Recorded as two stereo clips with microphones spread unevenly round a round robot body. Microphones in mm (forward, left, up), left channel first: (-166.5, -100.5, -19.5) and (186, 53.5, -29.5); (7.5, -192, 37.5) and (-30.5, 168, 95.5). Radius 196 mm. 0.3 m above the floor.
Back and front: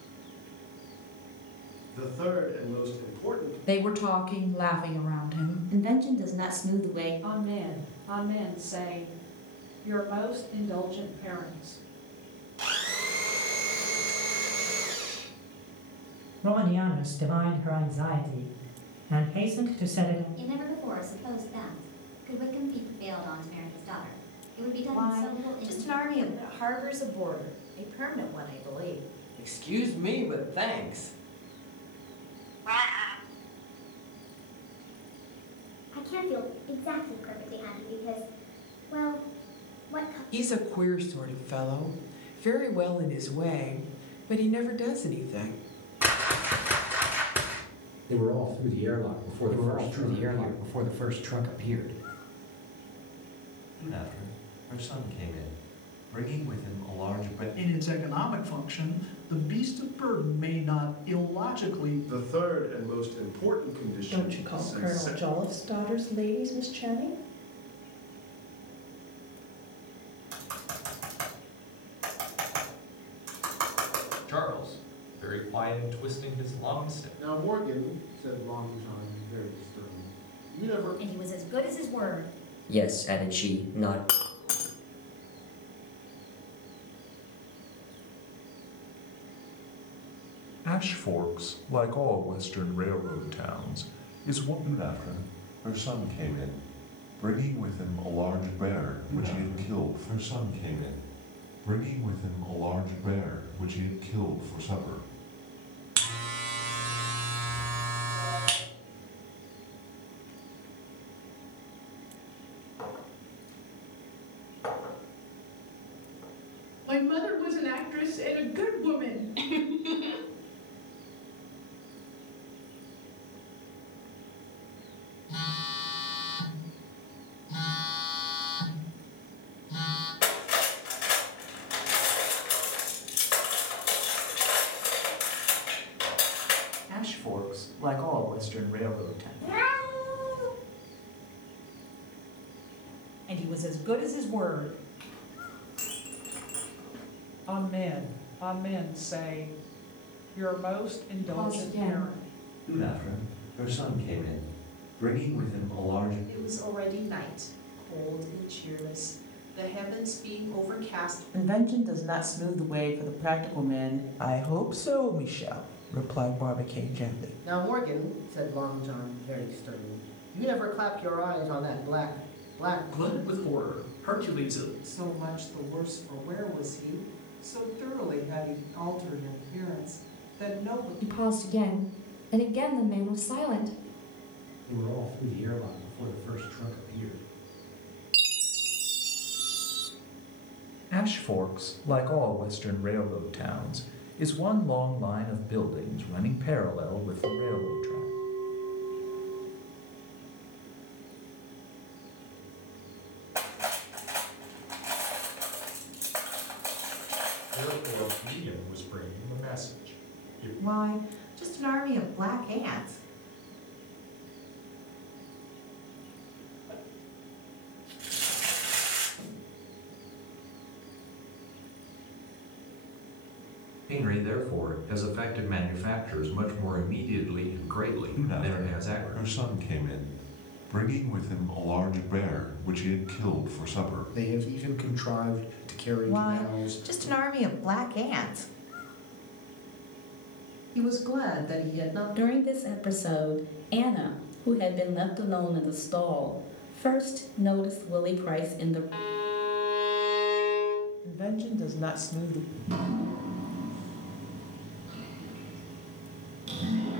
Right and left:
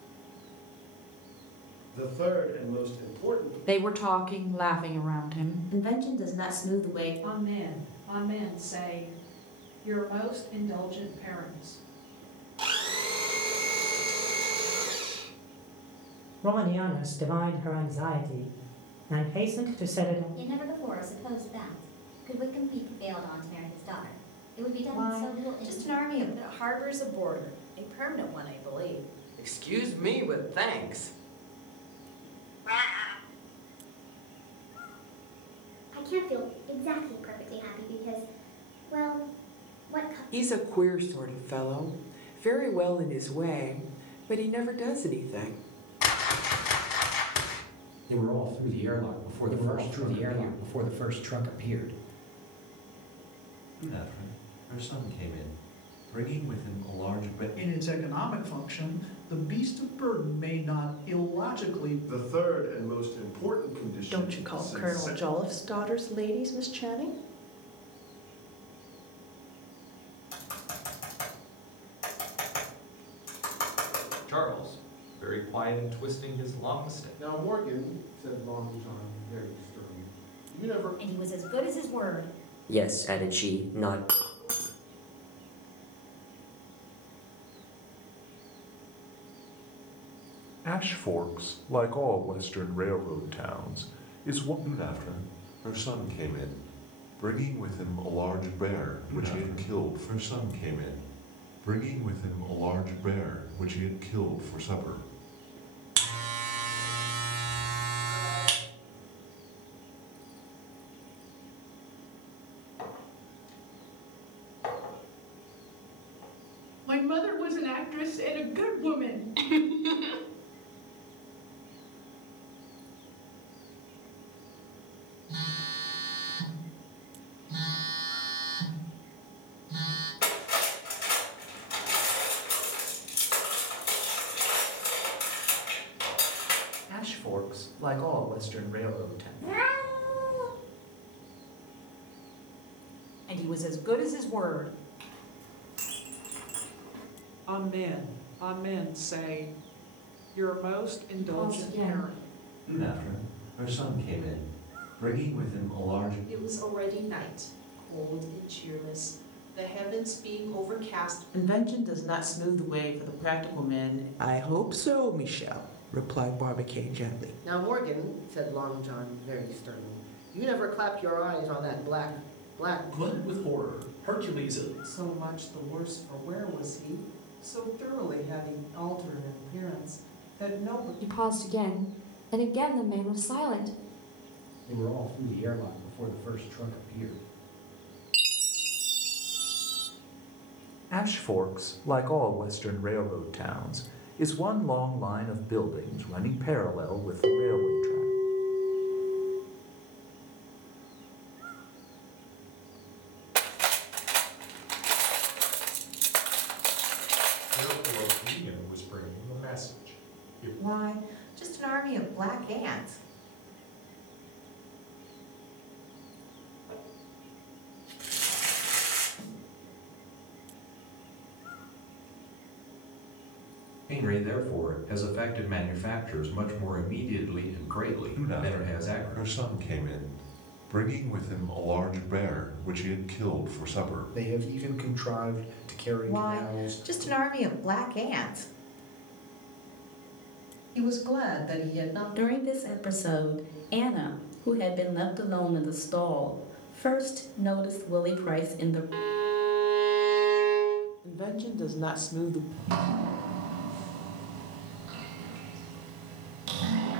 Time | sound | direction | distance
1.9 | a man speaking | 30° left | 4 m
3.7 | a woman speaking | 140° right | 1.1 m
5.7 | a woman speaking | 40° right | 2.5 m
7.2 | a woman speaking | 30° left | 2.5 m
12.6 | a blender | 20° left | 1.3 m
16.4 | a man speaking | 10° left | 1.1 m
20.4 | a woman speaking | 10° left | 3.5 m
24.9 | a woman speaking | 150° right | 3 m
26.4 | a woman speaking | 65° left | 1.6 m
29.4 | a woman speaking | 90° left | 1.6 m
32.7 | a cat meowing | 25° right | 0.8 m
35.9 | a woman speaking | 160° left | 1.3 m
40.3 | a woman speaking | 150° right | 1.2 m
46.0 | a whoosh | 60° right | 1.3 m
48.1 | a man speaking | 80° left | 3.5 m
49.5 | a man speaking | 25° left | 1.8 m
53.8 | a man speaking | 135° right | 2.5 m
57.6 | a man speaking | 135° right | 2 m
62.1 | a man speaking | 10° left | 3 m
64.1 | a woman speaking | 10° right | 1.4 m
70.3 | typing on a keyboard | 15° right | 3 m
74.3 | a man speaking | 115° right | 2 m
77.2 | a man speaking | 10° left | 3.5 m
81.0 | a woman speaking | 120° right | 1.6 m
82.7 | a man speaking | 130° right | 1.1 m
84.1 | breaking glass | straight behind | 1.2 m
90.7 | a man speaking | 155° right | 1.0 m
94.7 | a man speaking | 40° right | 1.3 m
99.1 | a man speaking | 95° left | 2 m
106.0 | a buzzer | 55° left | 1.7 m
112.8 | a clink | 75° right | 1.5 m
116.9 | a woman speaking | 35° left | 4.5 m
119.4 | laughter | 90° left | 1.4 m
125.3 | a phone buzzing | 165° left | 4 m
130.2 | cutlery clinking | 145° right | 2.5 m
136.9 | a man speaking | 45° left | 2 m
139.4 | a cat meowing | 170° right | 2.5 m
143.3 | a woman speaking | 30° right | 1.5 m
145.0 | a clink | 115° left | 2.5 m
147.5 | a woman speaking | 115° left | 1.2 m
151.2 | a woman speaking | 160° left | 4.5 m
152.7 | a man speaking | 140° left | 4 m
156.3 | a woman speaking | 45° left | 3 m
161.3 | a woman speaking | 55° right | 1.4 m
164.2 | a woman speaking | 130° left | 0.9 m
167.4 | a man speaking | 50° left | 1.4 m
172.9 | a man speaking | 170° left | 3 m
174.8 | a woman speaking | 15° left | 3.5 m
181.0 | a woman speaking | 120° right | 1.3 m
184.7 | a man speaking | 10° left | 3.5 m
188.1 | a chime | 25° left | 0.6 m
190.9 | a man speaking | 135° right | 0.9 m
197.2 | a bell | 55° left | 1.1 m
203.3 | cutlery clinking | 105° left | 0.7 m
207.5 | a man speaking | 10° left | 4 m
210.6 | a woman speaking | 65° left | 2.5 m
216.7 | crumpling | 40° left | 4 m
219.2 | a snare drum | 25° left | 3.5 m
223.9 | a man speaking | 25° right | 2.5 m
228.2 | a man speaking | 160° left | 1.5 m
234.1 | a man speaking | 170° right | 1.8 m
236.1 | a woman speaking | 135° right | 1.2 m
240.8 | a woman speaking | 75° left | 2.5 m
242.2 | a woman speaking | 105° right | 1.5 m
248.9 | a violin | 150° left | 0.9 m
251.0 | a woman speaking | 110° right | 1.0 m
252.5 | dripping | 100° left | 0.6 m